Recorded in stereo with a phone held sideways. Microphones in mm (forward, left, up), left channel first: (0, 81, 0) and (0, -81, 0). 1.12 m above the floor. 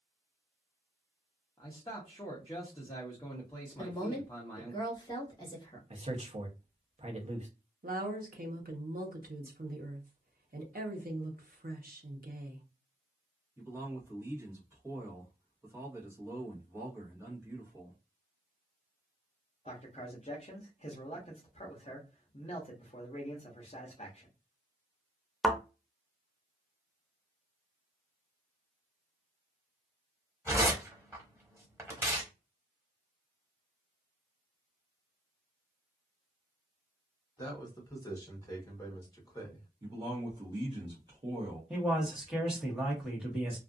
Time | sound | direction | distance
1.6 | a man speaking | 20° left (ahead or behind) | 0.9 m
3.8 | a woman speaking | 25° left (ahead or behind) | 1.1 m
5.9 | a man speaking | 45° right (ahead or behind) | 0.8 m
7.8 | a woman speaking | 65° right (ahead or behind) | 0.9 m
13.6 | a man speaking | 15° right (ahead or behind) | 1.1 m
19.7 | a man speaking | 40° left (ahead or behind) | 0.8 m
25.4 | a thud | centre (ahead or behind) | 0.5 m
30.5 | tearing paper | 15° right (ahead or behind) | 1.0 m
37.4 | a man speaking | 20° left (ahead or behind) | 1.0 m
39.8 | a man speaking | 30° right (ahead or behind) | 0.9 m
41.7 | a man speaking | 5° right (ahead or behind) | 1.1 m